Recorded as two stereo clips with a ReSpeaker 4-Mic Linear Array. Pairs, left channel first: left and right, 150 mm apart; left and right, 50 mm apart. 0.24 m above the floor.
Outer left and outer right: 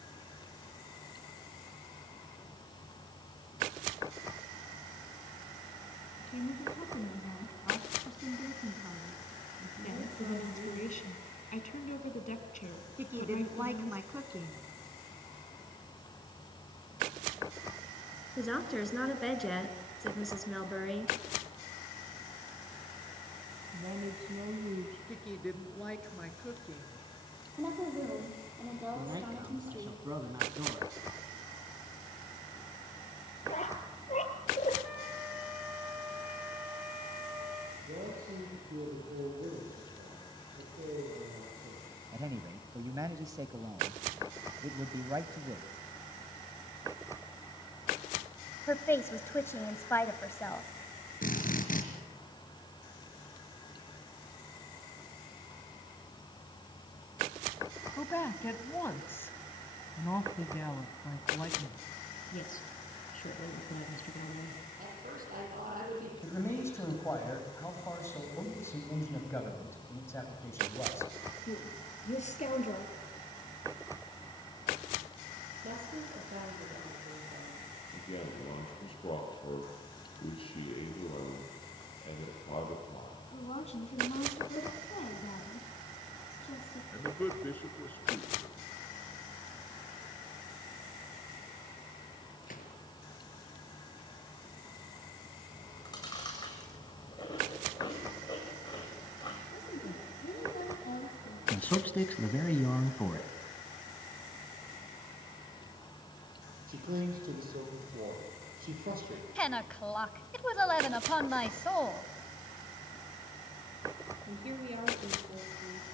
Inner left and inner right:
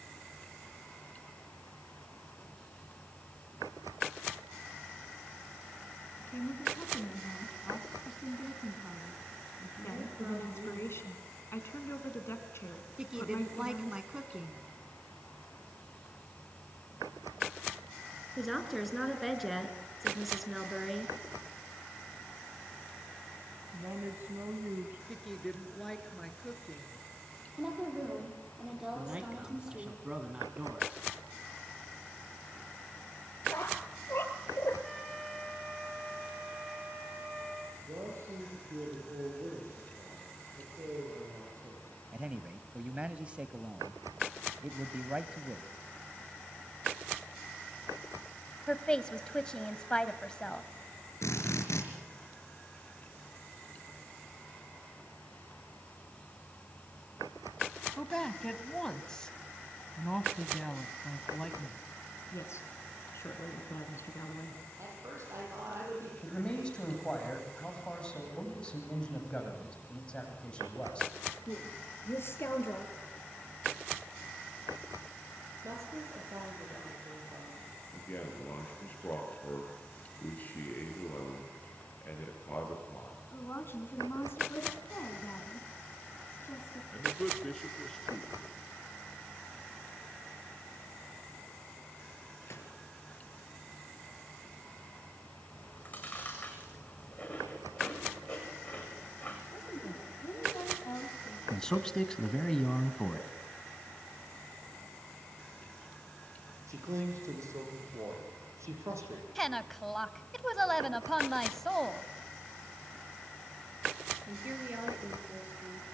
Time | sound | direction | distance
6.2 | a woman speaking | 50° left (ahead or behind) | 3 m
9.8 | a woman speaking | 55° left (ahead or behind) | 2.5 m
13.0 | a woman speaking | 15° right (ahead or behind) | 2 m
18.4 | a woman speaking | centre (ahead or behind) | 3 m
23.7 | a woman speaking | 45° right (ahead or behind) | 1.5 m
25.1 | a woman speaking | 5° left (ahead or behind) | 3 m
27.6 | a woman speaking | 15° right (ahead or behind) | 9 m
28.9 | a man speaking | 25° right (ahead or behind) | 1.9 m
33.5 | a squeak | 50° left (ahead or behind) | 3 m
34.8 | a flute | 5° right (ahead or behind) | 6.5 m
37.8 | a man speaking | 70° right (ahead or behind) | 7 m
42.1 | a man speaking | 25° right (ahead or behind) | 1.0 m
48.7 | a woman speaking | 15° left (ahead or behind) | 1.1 m
51.2 | a drill | 70° left (ahead or behind) | 3.5 m
57.9 | a woman speaking | 15° left (ahead or behind) | 1.2 m
62.3 | a woman speaking | 65° left (ahead or behind) | 3 m
64.8 | a man speaking | 70° right (ahead or behind) | 9 m
66.2 | a man speaking | 15° left (ahead or behind) | 8.5 m
71.5 | a woman speaking | 50° left (ahead or behind) | 5 m
75.6 | a woman speaking | 70° right (ahead or behind) | 8.5 m
77.9 | a man speaking | 40° left (ahead or behind) | 4.5 m
83.3 | a woman speaking | 45° left (ahead or behind) | 2.5 m
86.9 | a man speaking | 10° left (ahead or behind) | 3 m
92.4 | a gunshot | 65° left (ahead or behind) | 5 m
95.5 | chewing | 30° left (ahead or behind) | 7 m
99.5 | a woman speaking | 80° left | 7.5 m
101.5 | a man speaking | 10° left (ahead or behind) | 1.5 m
106.7 | a man speaking | 80° right | 8 m
109.3 | a woman speaking | 5° left (ahead or behind) | 1.0 m
114.3 | a woman speaking | 45° right (ahead or behind) | 4.5 m